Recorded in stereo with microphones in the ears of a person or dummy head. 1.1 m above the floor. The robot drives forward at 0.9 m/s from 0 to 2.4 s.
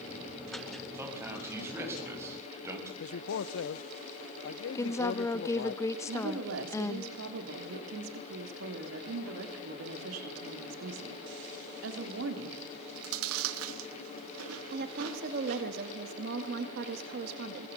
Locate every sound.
0.9 s a man speaking: 5° right (ahead or behind), 7 m; by 2.9 s 10° right (ahead or behind), 6 m
3.0 s a man speaking: 60° left (ahead or behind), 0.5 m
4.8 s a woman speaking: 10° left (ahead or behind), 0.9 m
6.1 s a woman speaking: 75° right (ahead or behind), 3.5 m
12.7 s chewing: 75° right (ahead or behind), 0.9 m
14.7 s a woman speaking: 50° right (ahead or behind), 1.7 m